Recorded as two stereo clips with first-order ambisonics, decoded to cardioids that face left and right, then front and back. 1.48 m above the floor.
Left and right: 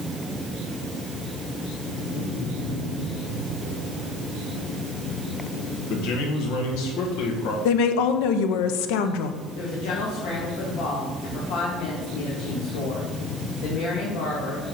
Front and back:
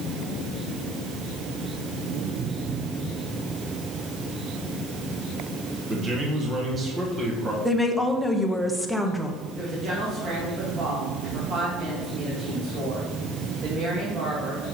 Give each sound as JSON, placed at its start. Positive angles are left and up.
{"t": 5.9, "sound": "a man speaking", "azimuth_deg": 110, "distance_m": 1.6}
{"t": 7.7, "sound": "a woman speaking", "azimuth_deg": 90, "distance_m": 0.8}
{"t": 9.6, "sound": "a woman speaking", "azimuth_deg": 120, "distance_m": 1.9}